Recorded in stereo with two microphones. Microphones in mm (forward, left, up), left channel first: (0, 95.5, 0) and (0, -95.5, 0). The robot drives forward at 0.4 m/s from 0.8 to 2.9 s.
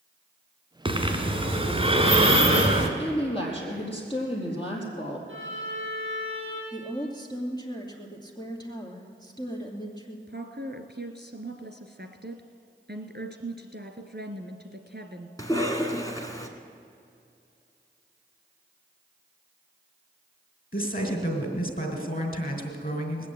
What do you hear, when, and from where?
0.8 s breathing: 25° right (ahead or behind), 1.7 m
3.0 s a woman speaking: 25° left (ahead or behind), 4.5 m
5.3 s a violin: 70° right (ahead or behind), 5.5 m
6.7 s a woman speaking: 20° left (ahead or behind), 2.5 m
10.3 s a woman speaking: 55° right (ahead or behind), 2 m
15.4 s a cough: 15° left (ahead or behind), 1.5 m
20.7 s a woman speaking: 45° left (ahead or behind), 2.5 m